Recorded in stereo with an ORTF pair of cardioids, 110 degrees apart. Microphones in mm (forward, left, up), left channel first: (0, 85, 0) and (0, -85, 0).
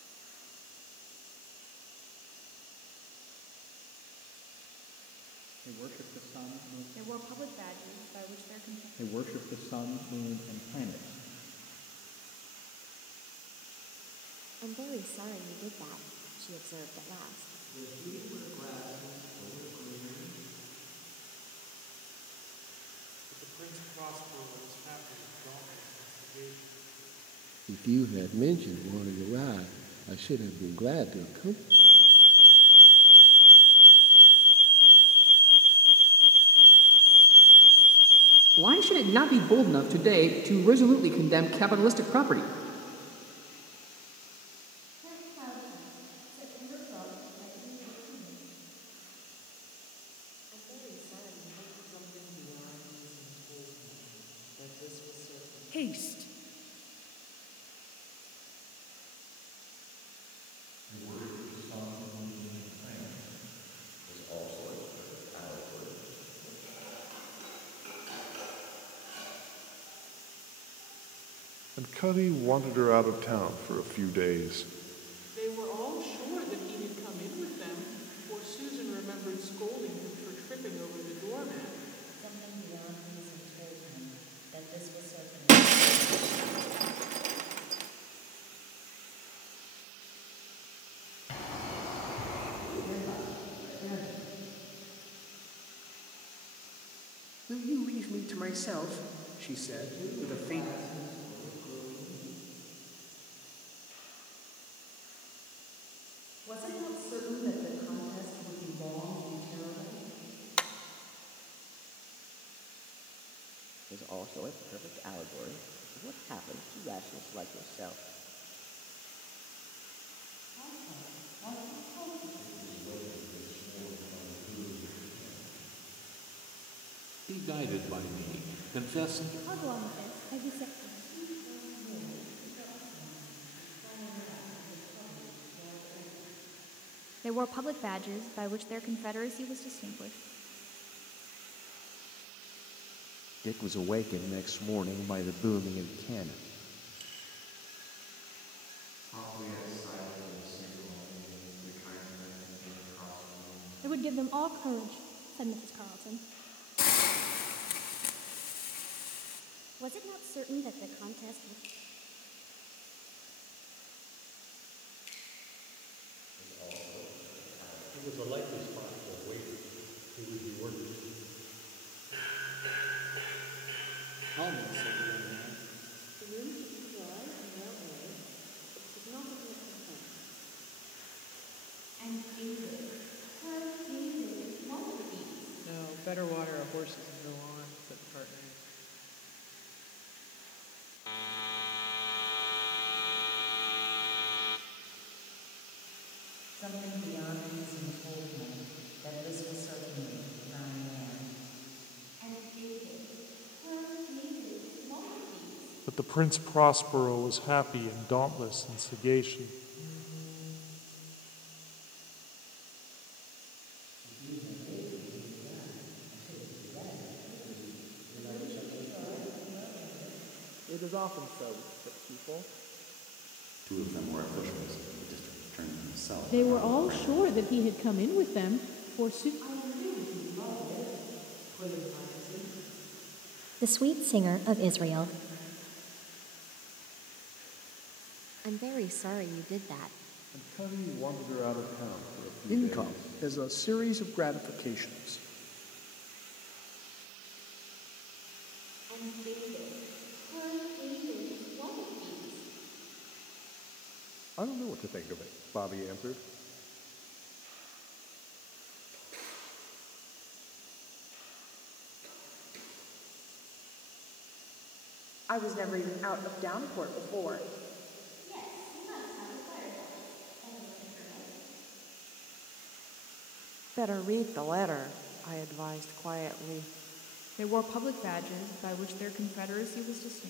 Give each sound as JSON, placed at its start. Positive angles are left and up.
{"t": 5.6, "sound": "a man speaking", "azimuth_deg": -65, "distance_m": 1.5}
{"t": 7.0, "sound": "a woman speaking", "azimuth_deg": -60, "distance_m": 1.6}
{"t": 9.0, "sound": "a man speaking", "azimuth_deg": 45, "distance_m": 1.0}
{"t": 14.6, "sound": "a woman speaking", "azimuth_deg": -30, "distance_m": 1.3}
{"t": 17.7, "sound": "a woman speaking", "azimuth_deg": -5, "distance_m": 8.0}
{"t": 23.3, "sound": "a man speaking", "azimuth_deg": -60, "distance_m": 3.0}
{"t": 27.7, "sound": "a man speaking", "azimuth_deg": -35, "distance_m": 0.7}
{"t": 31.7, "sound": "a fire alarm", "azimuth_deg": -15, "distance_m": 6.5}
{"t": 38.6, "sound": "a man speaking", "azimuth_deg": -20, "distance_m": 1.0}
{"t": 45.0, "sound": "a woman speaking", "azimuth_deg": -20, "distance_m": 7.5}
{"t": 50.5, "sound": "a woman speaking", "azimuth_deg": -10, "distance_m": 5.0}
{"t": 51.9, "sound": "a woman speaking", "azimuth_deg": 45, "distance_m": 3.5}
{"t": 55.7, "sound": "a woman speaking", "azimuth_deg": 55, "distance_m": 1.1}
{"t": 60.9, "sound": "a man speaking", "azimuth_deg": -70, "distance_m": 7.5}
{"t": 64.1, "sound": "a man speaking", "azimuth_deg": 40, "distance_m": 5.5}
{"t": 66.6, "sound": "dishes clattering", "azimuth_deg": -45, "distance_m": 8.5}
{"t": 71.8, "sound": "a man speaking", "azimuth_deg": -60, "distance_m": 0.7}
{"t": 75.3, "sound": "a woman speaking", "azimuth_deg": -5, "distance_m": 4.0}
{"t": 82.2, "sound": "a woman speaking", "azimuth_deg": -40, "distance_m": 4.0}
{"t": 85.5, "sound": "breaking glass", "azimuth_deg": -50, "distance_m": 0.8}
{"t": 91.3, "sound": "a bird", "azimuth_deg": 40, "distance_m": 7.0}
{"t": 92.6, "sound": "a man speaking", "azimuth_deg": 25, "distance_m": 9.0}
{"t": 97.5, "sound": "a man speaking", "azimuth_deg": 0, "distance_m": 1.9}
{"t": 99.7, "sound": "a woman speaking", "azimuth_deg": 30, "distance_m": 9.0}
{"t": 106.5, "sound": "a woman speaking", "azimuth_deg": 10, "distance_m": 5.5}
{"t": 110.6, "sound": "a clap", "azimuth_deg": 5, "distance_m": 0.8}
{"t": 113.9, "sound": "a man speaking", "azimuth_deg": -5, "distance_m": 1.0}
{"t": 120.6, "sound": "a woman speaking", "azimuth_deg": 20, "distance_m": 7.0}
{"t": 122.4, "sound": "a man speaking", "azimuth_deg": 55, "distance_m": 4.5}
{"t": 127.3, "sound": "a man speaking", "azimuth_deg": -35, "distance_m": 2.0}
{"t": 129.5, "sound": "a woman speaking", "azimuth_deg": -50, "distance_m": 1.3}
{"t": 130.8, "sound": "a woman speaking", "azimuth_deg": -65, "distance_m": 4.5}
{"t": 137.2, "sound": "a woman speaking", "azimuth_deg": -5, "distance_m": 0.8}
{"t": 143.4, "sound": "a man speaking", "azimuth_deg": 20, "distance_m": 0.6}
{"t": 146.9, "sound": "a clink", "azimuth_deg": -35, "distance_m": 4.0}
{"t": 149.1, "sound": "a man speaking", "azimuth_deg": 20, "distance_m": 9.5}
{"t": 153.8, "sound": "a woman speaking", "azimuth_deg": -30, "distance_m": 0.7}
{"t": 156.8, "sound": "a hiss", "azimuth_deg": 60, "distance_m": 1.5}
{"t": 159.8, "sound": "a woman speaking", "azimuth_deg": -40, "distance_m": 1.1}
{"t": 161.6, "sound": "dripping", "azimuth_deg": 40, "distance_m": 6.0}
{"t": 166.4, "sound": "a man speaking", "azimuth_deg": 40, "distance_m": 6.0}
{"t": 167.9, "sound": "a man speaking", "azimuth_deg": -35, "distance_m": 4.0}
{"t": 172.1, "sound": "hammering", "azimuth_deg": -30, "distance_m": 5.5}
{"t": 174.4, "sound": "a man speaking", "azimuth_deg": -50, "distance_m": 2.0}
{"t": 176.2, "sound": "a woman speaking", "azimuth_deg": -20, "distance_m": 2.5}
{"t": 182.0, "sound": "a woman speaking", "azimuth_deg": -5, "distance_m": 10.0}
{"t": 185.7, "sound": "a woman speaking", "azimuth_deg": 55, "distance_m": 1.3}
{"t": 191.1, "sound": "a buzzer", "azimuth_deg": 20, "distance_m": 0.7}
{"t": 196.6, "sound": "a woman speaking", "azimuth_deg": 15, "distance_m": 7.0}
{"t": 202.2, "sound": "a woman speaking", "azimuth_deg": -40, "distance_m": 6.0}
{"t": 205.9, "sound": "a man speaking", "azimuth_deg": 30, "distance_m": 0.6}
{"t": 209.8, "sound": "a phone buzzing", "azimuth_deg": 50, "distance_m": 2.5}
{"t": 214.0, "sound": "a man speaking", "azimuth_deg": -35, "distance_m": 7.0}
{"t": 218.2, "sound": "a woman speaking", "azimuth_deg": -30, "distance_m": 5.5}
{"t": 220.7, "sound": "a woman speaking", "azimuth_deg": -45, "distance_m": 0.8}
{"t": 223.7, "sound": "a man speaking", "azimuth_deg": -60, "distance_m": 3.0}
{"t": 226.3, "sound": "a woman speaking", "azimuth_deg": 45, "distance_m": 0.6}
{"t": 229.4, "sound": "a woman speaking", "azimuth_deg": -25, "distance_m": 7.5}
{"t": 233.6, "sound": "a woman speaking", "azimuth_deg": -30, "distance_m": 0.7}
{"t": 238.4, "sound": "a woman speaking", "azimuth_deg": -70, "distance_m": 0.5}
{"t": 240.3, "sound": "a man speaking", "azimuth_deg": 45, "distance_m": 1.4}
{"t": 242.5, "sound": "a man speaking", "azimuth_deg": 20, "distance_m": 0.8}
{"t": 248.9, "sound": "a woman speaking", "azimuth_deg": -35, "distance_m": 4.5}
{"t": 254.4, "sound": "a man speaking", "azimuth_deg": 10, "distance_m": 0.6}
{"t": 258.9, "sound": "a drawer", "azimuth_deg": -60, "distance_m": 4.5}
{"t": 265.3, "sound": "a woman speaking", "azimuth_deg": 15, "distance_m": 1.8}
{"t": 268.2, "sound": "a woman speaking", "azimuth_deg": -10, "distance_m": 6.5}
{"t": 273.8, "sound": "a woman speaking", "azimuth_deg": -15, "distance_m": 0.7}
{"t": 277.4, "sound": "a woman speaking", "azimuth_deg": 65, "distance_m": 1.2}